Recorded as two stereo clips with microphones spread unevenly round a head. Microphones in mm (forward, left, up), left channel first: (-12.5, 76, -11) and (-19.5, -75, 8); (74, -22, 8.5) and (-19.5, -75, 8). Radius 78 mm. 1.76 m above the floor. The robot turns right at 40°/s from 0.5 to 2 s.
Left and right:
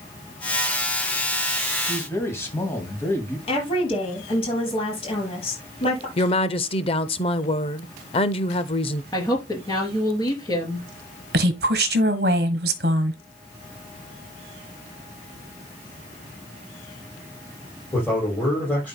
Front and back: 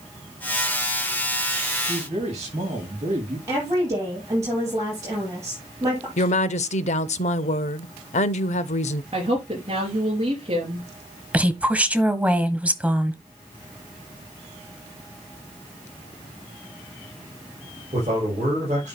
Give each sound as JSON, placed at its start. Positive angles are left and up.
{"t": 1.8, "sound": "a man speaking", "azimuth_deg": 155, "distance_m": 2.0}
{"t": 3.5, "sound": "a woman speaking", "azimuth_deg": 140, "distance_m": 6.0}
{"t": 6.2, "sound": "a woman speaking", "azimuth_deg": 30, "distance_m": 0.6}
{"t": 9.1, "sound": "a woman speaking", "azimuth_deg": 150, "distance_m": 3.5}
{"t": 11.3, "sound": "a woman speaking", "azimuth_deg": -75, "distance_m": 1.3}
{"t": 17.9, "sound": "a man speaking", "azimuth_deg": 165, "distance_m": 6.5}